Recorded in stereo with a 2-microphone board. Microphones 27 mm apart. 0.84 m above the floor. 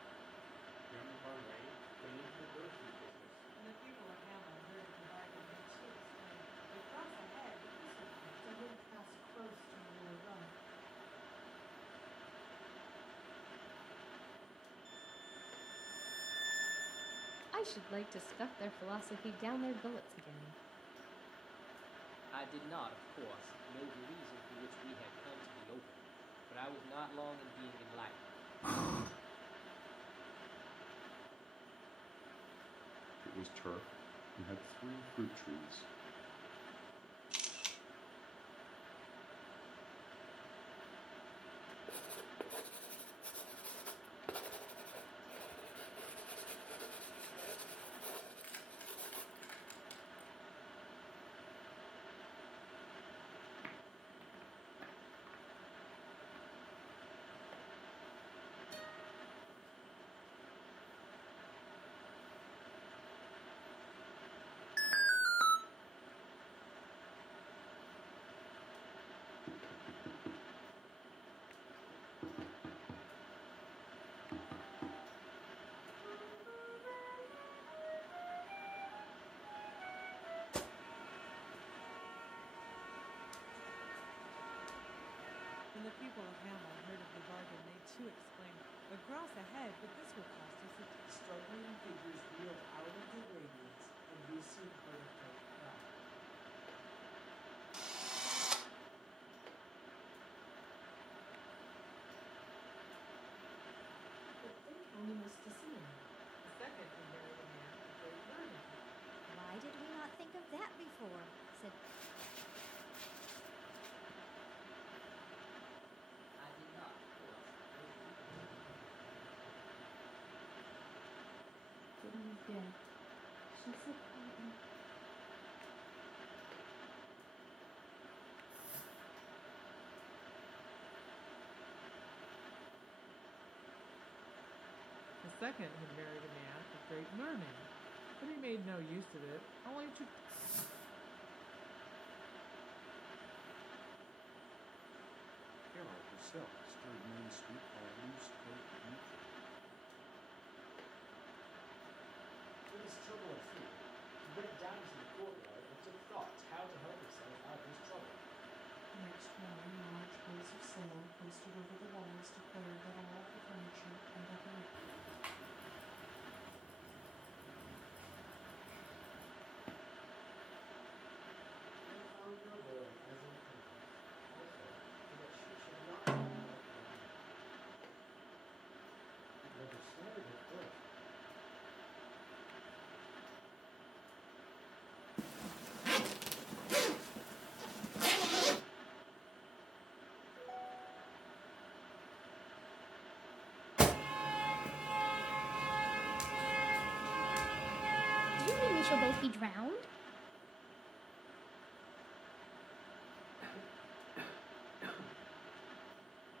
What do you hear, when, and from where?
0.9 s a man speaking: 45° right (ahead or behind), 2.5 m
3.5 s a woman speaking: 45° right (ahead or behind), 5 m
8.4 s a woman speaking: 40° right (ahead or behind), 4 m
14.8 s a violin: 15° left (ahead or behind), 5.5 m
17.5 s a woman speaking: 25° left (ahead or behind), 0.8 m
22.3 s a man speaking: 35° left (ahead or behind), 1.4 m
28.6 s breathing: 75° left (ahead or behind), 2 m
33.2 s a man speaking: 50° left (ahead or behind), 1.3 m
37.3 s a camera shutter: 30° right (ahead or behind), 1.1 m
41.9 s writing: 55° left (ahead or behind), 0.8 m
48.3 s keys jangling: 70° left (ahead or behind), 1.8 m
53.6 s typing on a keyboard: 65° right (ahead or behind), 1.4 m
58.7 s a guitar: 45° left (ahead or behind), 4 m
64.8 s an alarm: 60° left (ahead or behind), 1.1 m
69.5 s tapping: 35° left (ahead or behind), 1.6 m
76.0 s a flute: 45° right (ahead or behind), 6 m
80.5 s an alarm: 30° left (ahead or behind), 1.0 m
85.7 s a woman speaking: 25° left (ahead or behind), 0.5 m
91.1 s a woman speaking: 20° right (ahead or behind), 2 m
97.7 s a drill: 25° right (ahead or behind), 0.9 m
104.4 s a woman speaking: 5° right (ahead or behind), 4 m
106.4 s a woman speaking: 80° left, 2.5 m
109.3 s a woman speaking: 10° left (ahead or behind), 0.6 m
111.8 s crumpling: 40° left (ahead or behind), 0.9 m
116.4 s a man speaking: 40° right (ahead or behind), 4.5 m
118.2 s a crack: 15° left (ahead or behind), 2.5 m
122.0 s a woman speaking: 60° left (ahead or behind), 1.0 m
128.5 s a whoosh: 45° right (ahead or behind), 2.5 m
135.2 s a woman speaking: 60° right (ahead or behind), 0.6 m
140.3 s a whoosh: 30° left (ahead or behind), 3.5 m
145.7 s a man speaking: 35° right (ahead or behind), 1.0 m
152.7 s a man speaking: 35° right (ahead or behind), 3 m
158.9 s a woman speaking: 10° right (ahead or behind), 4.5 m
164.7 s ticking: 60° right (ahead or behind), 3 m
169.4 s a crack: 50° left (ahead or behind), 1.7 m
171.8 s a man speaking: 40° right (ahead or behind), 6 m
176.1 s a snare drum: 5° left (ahead or behind), 1.1 m
179.4 s a man speaking: 65° right (ahead or behind), 1.9 m
185.2 s a zipper: 5° right (ahead or behind), 1.0 m
190.4 s a ringtone: 15° right (ahead or behind), 3 m
193.8 s an alarm: 30° right (ahead or behind), 2 m
198.4 s a woman speaking: 5° left (ahead or behind), 0.5 m
203.4 s a cough: 75° right (ahead or behind), 1.7 m